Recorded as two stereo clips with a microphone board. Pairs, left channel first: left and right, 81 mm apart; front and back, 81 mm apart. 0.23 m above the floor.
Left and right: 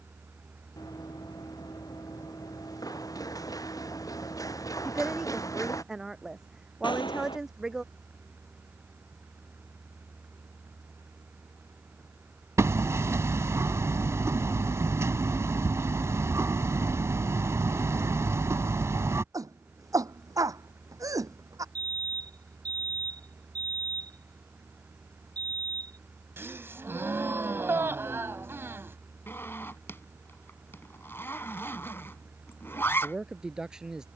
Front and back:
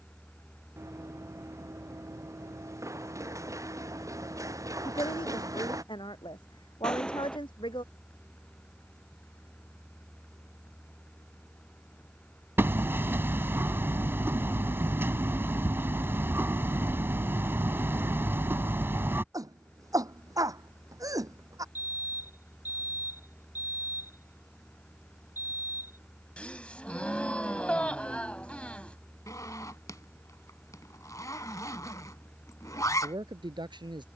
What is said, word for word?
Stupidity is brute and artless, while intelligence wriggles. The work of deduction is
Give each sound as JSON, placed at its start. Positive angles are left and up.
{"t": 0.8, "sound": "running footsteps", "azimuth_deg": 125}
{"t": 4.8, "sound": "a woman speaking", "azimuth_deg": -5}
{"t": 6.8, "sound": "a gunshot", "azimuth_deg": 80}
{"t": 12.6, "sound": "hammering", "azimuth_deg": -130}
{"t": 19.3, "sound": "a shout", "azimuth_deg": -135}
{"t": 21.8, "sound": "a fire alarm", "azimuth_deg": -120}
{"t": 26.4, "sound": "a gasp", "azimuth_deg": -65}
{"t": 29.3, "sound": "a zipper", "azimuth_deg": 35}
{"t": 33.0, "sound": "a man speaking", "azimuth_deg": -170}